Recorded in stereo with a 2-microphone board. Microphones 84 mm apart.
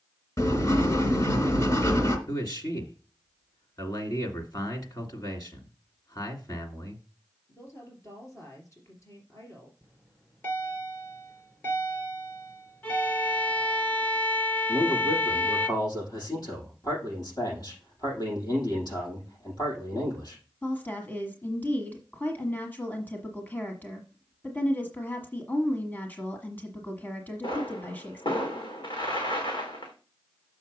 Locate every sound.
0.4 s writing: 40° left (ahead or behind), 2 m
2.3 s a man speaking: 50° left (ahead or behind), 2 m
7.5 s a woman speaking: 35° left (ahead or behind), 3 m
9.8 s a bell: 25° left (ahead or behind), 3 m
12.8 s a violin: 20° left (ahead or behind), 0.9 m
14.7 s a man speaking: 45° left (ahead or behind), 7 m
20.6 s a woman speaking: 20° left (ahead or behind), 1.4 m
27.4 s a pop: 85° left, 3 m